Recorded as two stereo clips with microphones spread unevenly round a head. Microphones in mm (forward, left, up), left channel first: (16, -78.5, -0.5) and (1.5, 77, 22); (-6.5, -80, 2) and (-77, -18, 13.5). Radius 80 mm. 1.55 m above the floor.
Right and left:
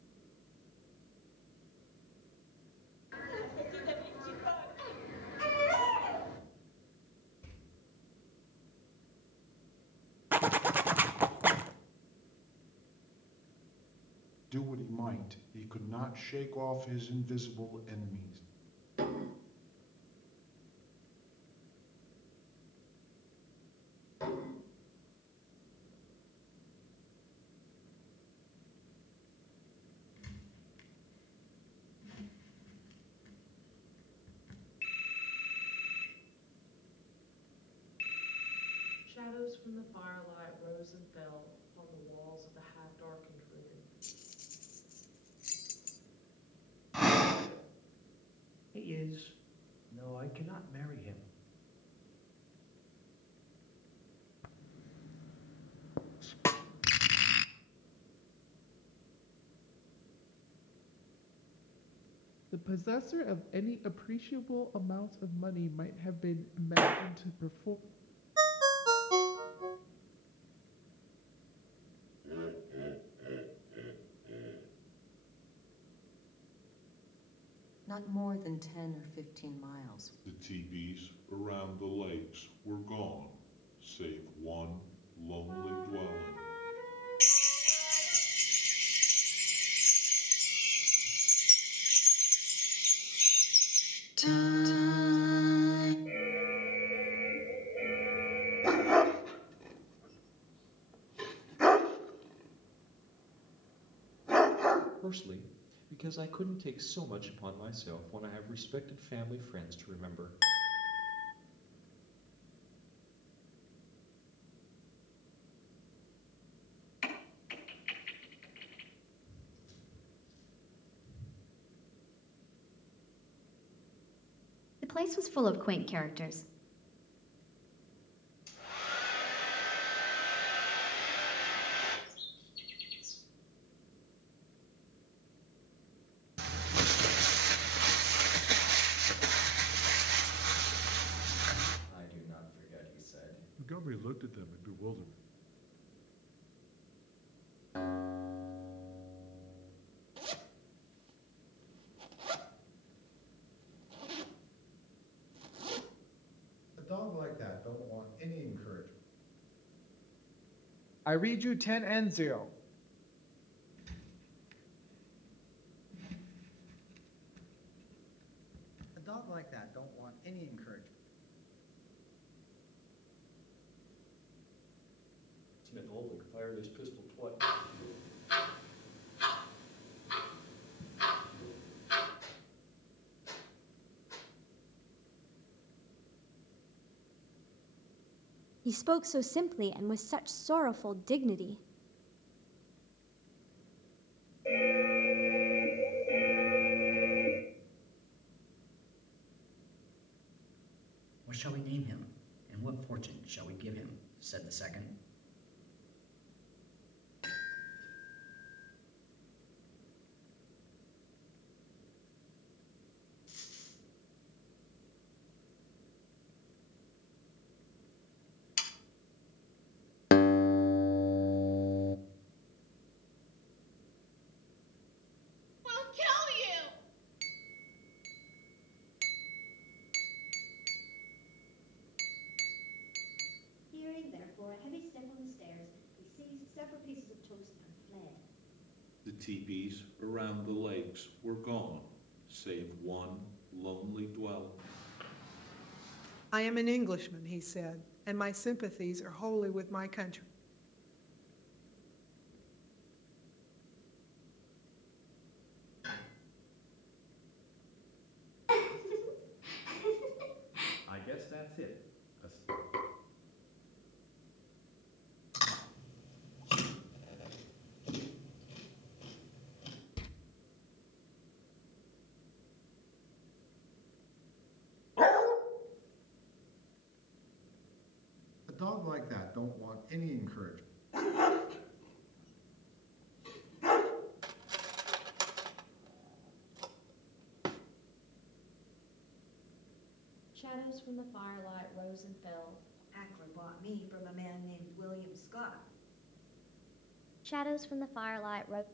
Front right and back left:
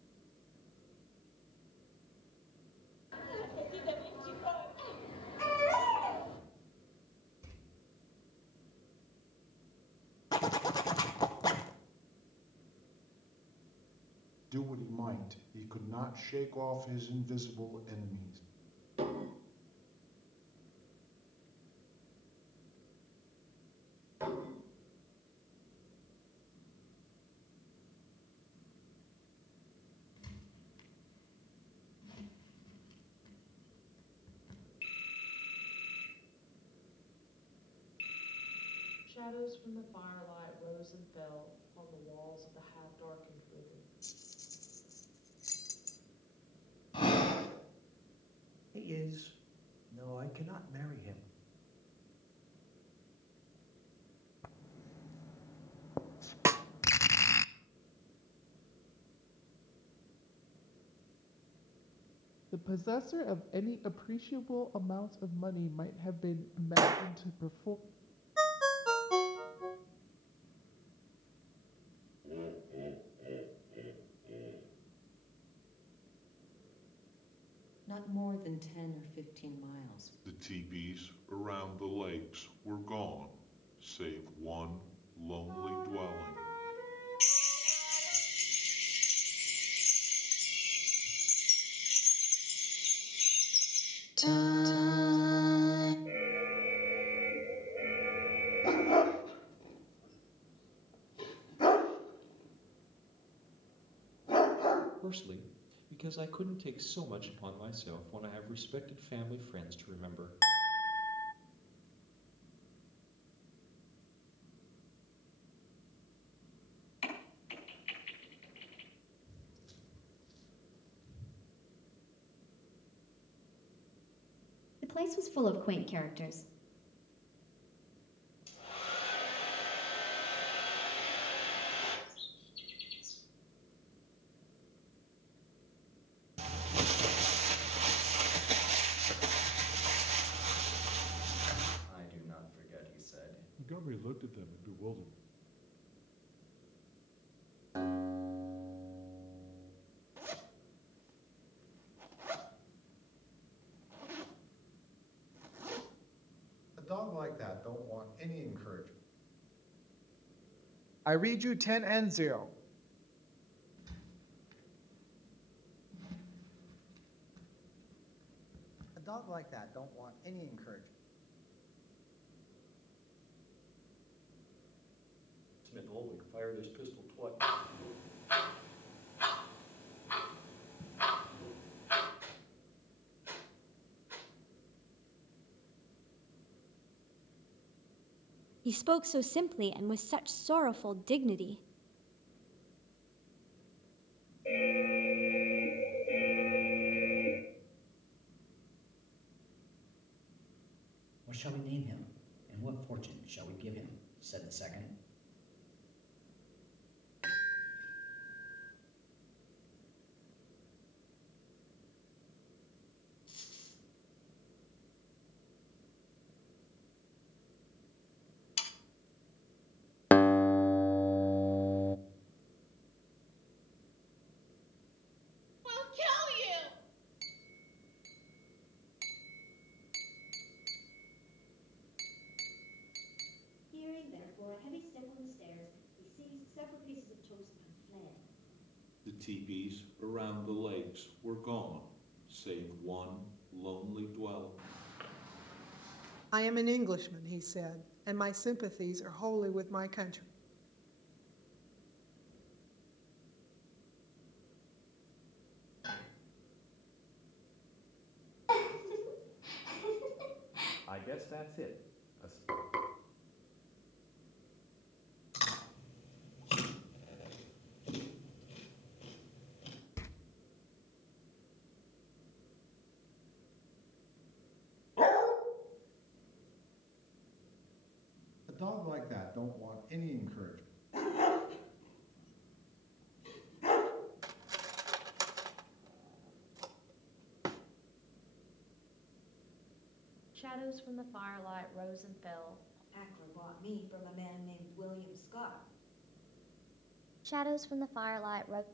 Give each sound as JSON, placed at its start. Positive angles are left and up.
{"t": 3.1, "sound": "laughter", "azimuth_deg": -65, "distance_m": 4.0}
{"t": 5.4, "sound": "a baby crying", "azimuth_deg": -105, "distance_m": 9.0}
{"t": 7.4, "sound": "a door slam", "azimuth_deg": -165, "distance_m": 4.5}
{"t": 10.3, "sound": "a zipper", "azimuth_deg": 25, "distance_m": 0.7}
{"t": 14.5, "sound": "a man speaking", "azimuth_deg": -175, "distance_m": 3.5}
{"t": 19.0, "sound": "dishes clattering", "azimuth_deg": 135, "distance_m": 2.5}
{"t": 24.2, "sound": "dishes clattering", "azimuth_deg": -155, "distance_m": 7.5}
{"t": 30.2, "sound": "a squeak", "azimuth_deg": -80, "distance_m": 4.0}
{"t": 34.8, "sound": "a phone ringing", "azimuth_deg": -60, "distance_m": 4.5}
{"t": 39.1, "sound": "a woman speaking", "azimuth_deg": -80, "distance_m": 5.0}
{"t": 44.0, "sound": "keys jangling", "azimuth_deg": -80, "distance_m": 0.9}
{"t": 46.9, "sound": "breathing", "azimuth_deg": 10, "distance_m": 2.5}
{"t": 48.7, "sound": "a man speaking", "azimuth_deg": -165, "distance_m": 3.0}
{"t": 54.4, "sound": "writing", "azimuth_deg": -105, "distance_m": 0.6}
{"t": 56.5, "sound": "a snare drum", "azimuth_deg": -160, "distance_m": 0.6}
{"t": 62.5, "sound": "a woman speaking", "azimuth_deg": -80, "distance_m": 0.6}
{"t": 66.8, "sound": "a gunshot", "azimuth_deg": 165, "distance_m": 0.7}
{"t": 68.4, "sound": "a ringtone", "azimuth_deg": 70, "distance_m": 0.6}
{"t": 72.2, "sound": "laughter", "azimuth_deg": 100, "distance_m": 1.7}
{"t": 77.9, "sound": "a woman speaking", "azimuth_deg": -15, "distance_m": 2.0}
{"t": 80.2, "sound": "a man speaking", "azimuth_deg": -135, "distance_m": 3.0}
{"t": 85.5, "sound": "a flute", "azimuth_deg": -165, "distance_m": 5.0}
{"t": 87.2, "sound": "a drill", "azimuth_deg": -10, "distance_m": 2.5}
{"t": 94.2, "sound": "singing", "azimuth_deg": -85, "distance_m": 1.2}
{"t": 96.0, "sound": "an alarm", "azimuth_deg": -165, "distance_m": 5.5}
{"t": 98.6, "sound": "a dog barking", "azimuth_deg": 5, "distance_m": 2.0}
{"t": 105.0, "sound": "a man speaking", "azimuth_deg": 160, "distance_m": 2.5}
{"t": 110.4, "sound": "a clink", "azimuth_deg": -105, "distance_m": 1.0}
{"t": 117.0, "sound": "a crack", "azimuth_deg": -50, "distance_m": 4.5}
{"t": 119.3, "sound": "footsteps", "azimuth_deg": -135, "distance_m": 5.0}
{"t": 124.8, "sound": "a woman speaking", "azimuth_deg": 0, "distance_m": 1.4}
{"t": 128.5, "sound": "a hair dryer", "azimuth_deg": -55, "distance_m": 6.0}
{"t": 132.1, "sound": "a bird", "azimuth_deg": -55, "distance_m": 3.5}
{"t": 136.4, "sound": "crumpling", "azimuth_deg": 125, "distance_m": 1.3}
{"t": 141.9, "sound": "a man speaking", "azimuth_deg": -145, "distance_m": 8.0}
{"t": 143.6, "sound": "a man speaking", "azimuth_deg": 115, "distance_m": 0.9}
{"t": 147.8, "sound": "a guitar", "azimuth_deg": -170, "distance_m": 4.0}
{"t": 150.2, "sound": "a zipper", "azimuth_deg": 90, "distance_m": 1.2}
{"t": 156.8, "sound": "a man speaking", "azimuth_deg": -135, "distance_m": 6.5}
{"t": 161.1, "sound": "a woman speaking", "azimuth_deg": -165, "distance_m": 0.9}
{"t": 163.8, "sound": "a squeak", "azimuth_deg": 115, "distance_m": 2.0}
{"t": 169.0, "sound": "a man speaking", "azimuth_deg": -90, "distance_m": 1.9}
{"t": 175.7, "sound": "a man speaking", "azimuth_deg": -155, "distance_m": 6.5}
{"t": 177.4, "sound": "ticking", "azimuth_deg": -110, "distance_m": 4.5}
{"t": 182.2, "sound": "a whoosh", "azimuth_deg": -160, "distance_m": 3.0}
{"t": 188.7, "sound": "a woman speaking", "azimuth_deg": 165, "distance_m": 0.5}
{"t": 194.4, "sound": "an alarm", "azimuth_deg": -10, "distance_m": 1.9}
{"t": 201.3, "sound": "a man speaking", "azimuth_deg": 115, "distance_m": 3.0}
{"t": 207.2, "sound": "a chime", "azimuth_deg": -150, "distance_m": 4.0}
{"t": 213.3, "sound": "a dropped coin", "azimuth_deg": -70, "distance_m": 5.0}
{"t": 218.6, "sound": "sawing", "azimuth_deg": -45, "distance_m": 1.5}
{"t": 220.1, "sound": "a guitar", "azimuth_deg": -110, "distance_m": 0.6}
{"t": 225.7, "sound": "a shout", "azimuth_deg": 145, "distance_m": 3.5}
{"t": 227.2, "sound": "a clink", "azimuth_deg": 95, "distance_m": 1.1}
{"t": 233.7, "sound": "a woman speaking", "azimuth_deg": -35, "distance_m": 5.5}
{"t": 239.1, "sound": "a man speaking", "azimuth_deg": 130, "distance_m": 3.0}
{"t": 244.6, "sound": "footsteps", "azimuth_deg": -150, "distance_m": 6.0}
{"t": 246.3, "sound": "a woman speaking", "azimuth_deg": -175, "distance_m": 0.9}
{"t": 252.3, "sound": "knocking", "azimuth_deg": -85, "distance_m": 8.5}
{"t": 258.5, "sound": "a giggle", "azimuth_deg": -85, "distance_m": 8.0}
{"t": 260.9, "sound": "a man speaking", "azimuth_deg": -100, "distance_m": 2.0}
{"t": 262.5, "sound": "frying", "azimuth_deg": -140, "distance_m": 8.0}
{"t": 265.3, "sound": "chewing", "azimuth_deg": -35, "distance_m": 7.0}
{"t": 270.0, "sound": "a door slam", "azimuth_deg": -60, "distance_m": 0.8}
{"t": 275.0, "sound": "a dog barking", "azimuth_deg": -30, "distance_m": 3.0}
{"t": 278.5, "sound": "a man speaking", "azimuth_deg": 110, "distance_m": 3.0}
{"t": 280.9, "sound": "a dog barking", "azimuth_deg": -30, "distance_m": 3.0}
{"t": 284.2, "sound": "cutlery clinking", "azimuth_deg": 140, "distance_m": 0.8}
{"t": 290.4, "sound": "a woman speaking", "azimuth_deg": -145, "distance_m": 3.0}
{"t": 292.9, "sound": "a woman speaking", "azimuth_deg": -65, "distance_m": 5.5}
{"t": 297.2, "sound": "a woman speaking", "azimuth_deg": -170, "distance_m": 0.9}